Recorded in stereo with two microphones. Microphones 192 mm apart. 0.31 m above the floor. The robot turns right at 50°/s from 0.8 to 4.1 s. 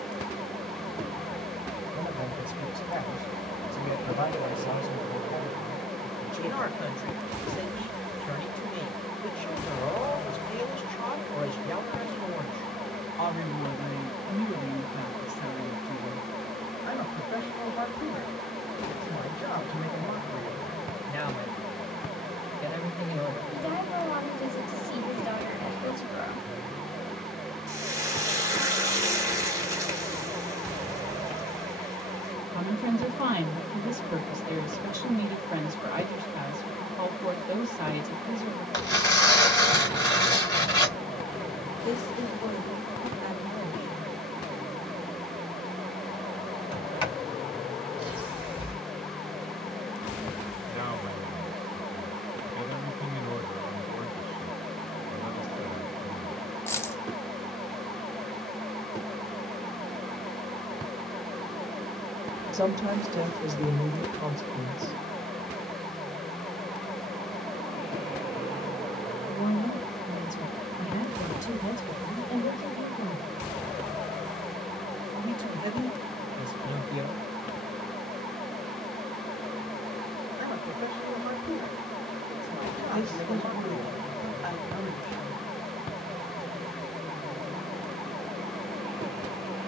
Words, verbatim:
One of them can speak Spanish, so we have provided ourselves with a laboratory for In our children. country, said he, turning to me, the children are all as pale as chalk or as yellow as an orange. Are you are they nearly half the size of kiwis? I'm a professional harpooner. It's my job to make a mockery of them. Now, my dear, get everything in order. Dad no longer visit to see his daughter at Hillsborough. Common friends are fine, but for this purpose there is special needed friends for either spouse who can call forth those sides of his or her. This is worthy of admiration. Now, my young people, get everything in order on board the ship, and let us set out for home. Sometimes death is the immediate consequence. Why not? I answered. I have brought two heads with me, and we can have them. Are we too heavy? asked Pinocchio. I'm a professional harpooner. It's my job this to make a mockery of them. Of admiration.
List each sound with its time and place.
1.9 s a man speaking: 40° right, 1.7 m; by 6.7 s 70° left, 1.7 m
6.4 s a man speaking: 5° left (ahead or behind), 1.0 m
13.2 s a woman speaking: 35° left (ahead or behind), 1.5 m
16.8 s a man speaking: 20° left (ahead or behind), 1.9 m
21.1 s a man speaking: 10° left (ahead or behind), 1.0 m
23.5 s a woman speaking: centre (ahead or behind), 1.7 m
27.7 s frying: 15° right (ahead or behind), 0.8 m
32.5 s a woman speaking: 15° right (ahead or behind), 1.0 m
38.7 s tearing paper: 20° left (ahead or behind), 1.5 m
41.8 s a woman speaking: 35° left (ahead or behind), 1.7 m
46.7 s a sliding door: 25° left (ahead or behind), 1.7 m
50.7 s a man speaking: 30° left (ahead or behind), 1.9 m
56.7 s a dropped coin: 15° left (ahead or behind), 0.6 m
62.5 s a woman speaking: 20° right (ahead or behind), 0.9 m
69.3 s a woman speaking: 40° left (ahead or behind), 1.2 m
75.1 s a man speaking: 25° right (ahead or behind), 1.1 m
80.4 s a man speaking: 20° right (ahead or behind), 1.6 m
82.9 s a woman speaking: 5° left (ahead or behind), 1.6 m